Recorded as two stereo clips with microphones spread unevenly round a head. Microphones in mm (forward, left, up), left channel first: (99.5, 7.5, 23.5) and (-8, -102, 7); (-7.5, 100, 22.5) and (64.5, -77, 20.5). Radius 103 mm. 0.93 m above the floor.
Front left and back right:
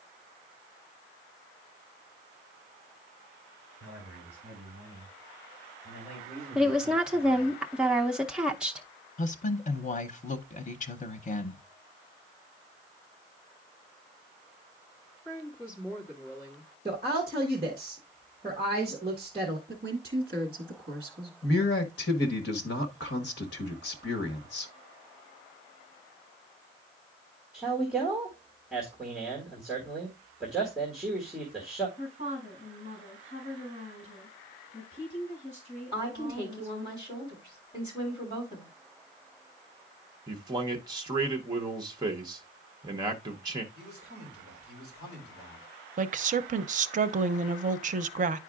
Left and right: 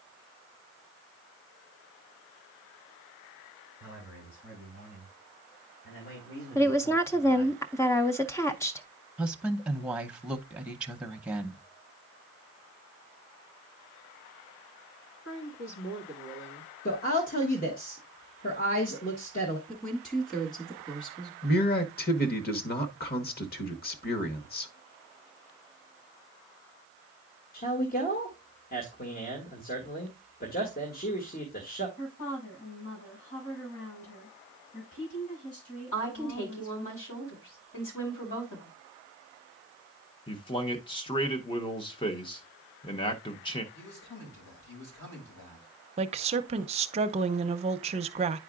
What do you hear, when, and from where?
3.8 s a man speaking: 80° left, 4.5 m; by 7.5 s 130° left, 2.5 m
6.5 s a woman speaking: 165° left, 0.5 m
9.2 s a woman speaking: 15° left, 0.7 m
15.2 s a woman speaking: 130° left, 1.7 m
16.9 s a woman speaking: 160° left, 1.0 m
19.7 s a woman speaking: 175° right, 2 m
21.4 s a man speaking: 75° left, 1.1 m
27.5 s a man speaking: 150° left, 1.6 m
32.0 s a woman speaking: 85° left, 6.5 m
35.9 s a woman speaking: 115° left, 4.5 m
40.3 s a man speaking: 170° left, 0.7 m
43.7 s a man speaking: 115° left, 5 m
46.0 s a woman speaking: 120° right, 0.6 m